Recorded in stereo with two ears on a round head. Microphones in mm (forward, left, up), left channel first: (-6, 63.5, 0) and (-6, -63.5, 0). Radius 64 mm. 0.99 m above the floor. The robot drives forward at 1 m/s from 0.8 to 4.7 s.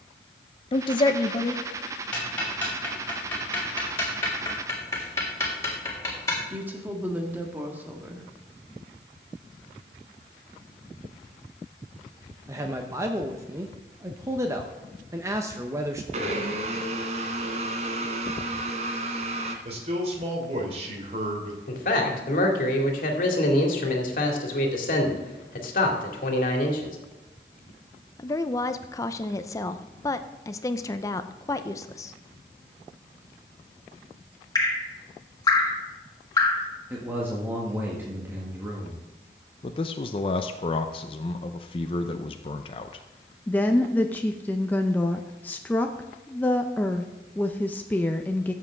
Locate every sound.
0.7 s a woman speaking: 35° left (ahead or behind), 0.6 m; by 1.6 s 20° left (ahead or behind), 1.1 m
2.1 s ticking: 10° left (ahead or behind), 6 m; by 6.4 s 20° left (ahead or behind), 3.5 m
6.5 s a woman speaking: 15° right (ahead or behind), 1.7 m
12.5 s a man speaking: 20° right (ahead or behind), 0.8 m
16.1 s a blender: 50° right (ahead or behind), 1.9 m
19.6 s a man speaking: 45° right (ahead or behind), 3 m
21.7 s a man speaking: 65° left (ahead or behind), 2.5 m
28.2 s a woman speaking: 20° left (ahead or behind), 0.6 m
34.5 s dripping: 25° left (ahead or behind), 1.7 m
36.9 s a man speaking: 15° right (ahead or behind), 1.8 m
39.6 s a man speaking: 35° left (ahead or behind), 0.7 m
43.5 s a woman speaking: 10° left (ahead or behind), 0.7 m